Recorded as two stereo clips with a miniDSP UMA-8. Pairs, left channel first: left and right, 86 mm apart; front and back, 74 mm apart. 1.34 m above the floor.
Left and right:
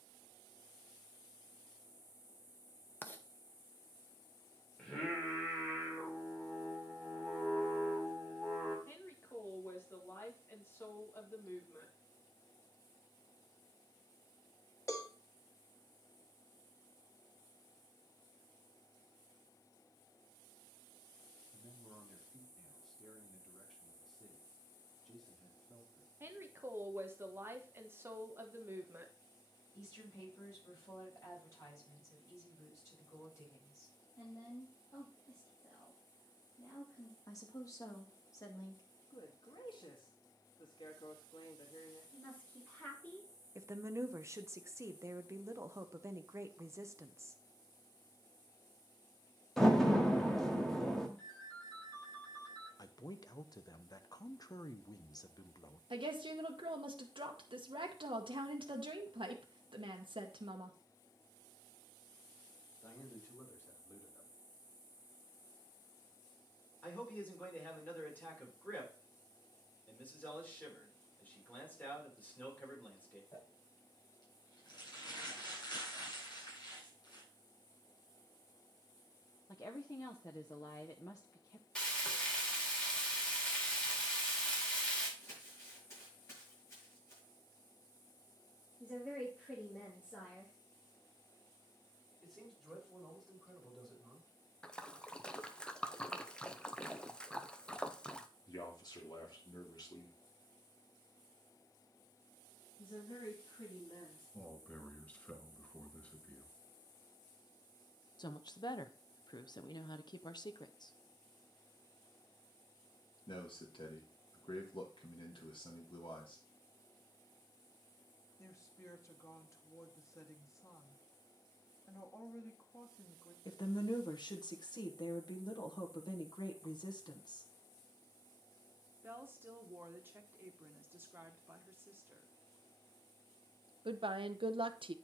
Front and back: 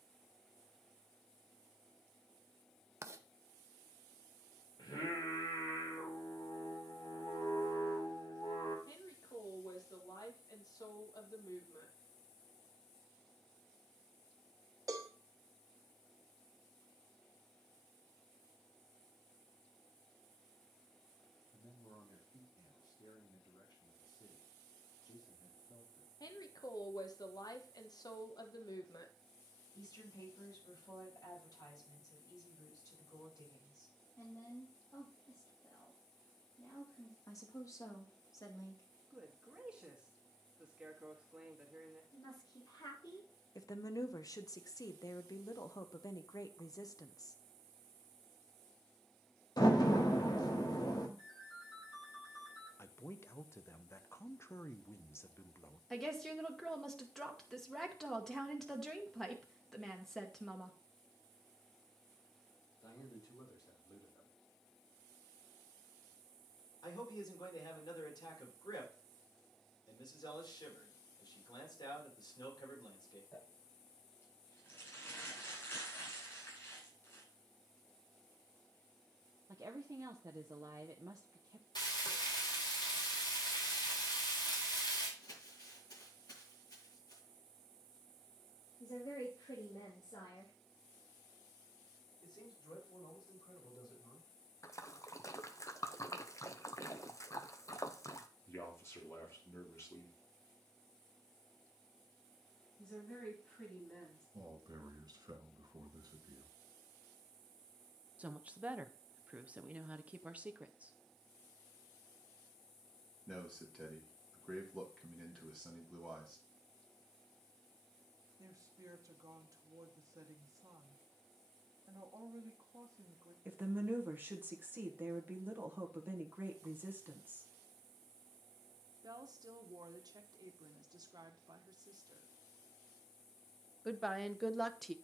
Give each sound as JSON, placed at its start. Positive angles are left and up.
{"t": 3.0, "sound": "writing", "azimuth_deg": 145, "distance_m": 0.7}
{"t": 4.8, "sound": "singing", "azimuth_deg": 10, "distance_m": 2.5}
{"t": 8.9, "sound": "a woman speaking", "azimuth_deg": 30, "distance_m": 2.0}
{"t": 14.9, "sound": "a cowbell", "azimuth_deg": 145, "distance_m": 1.7}
{"t": 21.5, "sound": "a man speaking", "azimuth_deg": 0, "distance_m": 4.0}
{"t": 26.2, "sound": "a woman speaking", "azimuth_deg": -25, "distance_m": 1.0}
{"t": 29.7, "sound": "a woman speaking", "azimuth_deg": 35, "distance_m": 6.0}
{"t": 34.2, "sound": "a woman speaking", "azimuth_deg": 50, "distance_m": 3.0}
{"t": 37.3, "sound": "a woman speaking", "azimuth_deg": 40, "distance_m": 1.9}
{"t": 39.1, "sound": "a man speaking", "azimuth_deg": 105, "distance_m": 1.6}
{"t": 42.1, "sound": "a woman speaking", "azimuth_deg": 20, "distance_m": 3.0}
{"t": 43.5, "sound": "a woman speaking", "azimuth_deg": -35, "distance_m": 0.9}
{"t": 49.6, "sound": "a door slam", "azimuth_deg": 5, "distance_m": 1.4}
{"t": 51.2, "sound": "a ringtone", "azimuth_deg": 20, "distance_m": 6.5}
{"t": 52.8, "sound": "a man speaking", "azimuth_deg": 50, "distance_m": 0.7}
{"t": 55.9, "sound": "a woman speaking", "azimuth_deg": -85, "distance_m": 1.1}
{"t": 62.8, "sound": "a man speaking", "azimuth_deg": 30, "distance_m": 2.5}
{"t": 66.8, "sound": "a man speaking", "azimuth_deg": 20, "distance_m": 3.5}
{"t": 73.3, "sound": "crumpling", "azimuth_deg": 55, "distance_m": 5.5}
{"t": 79.5, "sound": "a woman speaking", "azimuth_deg": 135, "distance_m": 0.7}
{"t": 81.8, "sound": "frying", "azimuth_deg": 10, "distance_m": 3.0}
{"t": 85.2, "sound": "crumpling", "azimuth_deg": 30, "distance_m": 7.0}
{"t": 88.8, "sound": "a woman speaking", "azimuth_deg": 15, "distance_m": 3.0}
{"t": 92.2, "sound": "a man speaking", "azimuth_deg": 0, "distance_m": 3.5}
{"t": 94.6, "sound": "a splash", "azimuth_deg": 15, "distance_m": 0.7}
{"t": 98.5, "sound": "a man speaking", "azimuth_deg": 50, "distance_m": 2.5}
{"t": 102.8, "sound": "a woman speaking", "azimuth_deg": 80, "distance_m": 3.0}
{"t": 104.3, "sound": "a man speaking", "azimuth_deg": 160, "distance_m": 2.0}
{"t": 108.2, "sound": "a woman speaking", "azimuth_deg": 115, "distance_m": 0.6}
{"t": 113.3, "sound": "a man speaking", "azimuth_deg": 80, "distance_m": 1.5}
{"t": 118.4, "sound": "a woman speaking", "azimuth_deg": 145, "distance_m": 1.6}
{"t": 123.5, "sound": "a woman speaking", "azimuth_deg": 120, "distance_m": 1.1}
{"t": 129.0, "sound": "a woman speaking", "azimuth_deg": -155, "distance_m": 1.0}
{"t": 133.8, "sound": "a woman speaking", "azimuth_deg": -90, "distance_m": 0.7}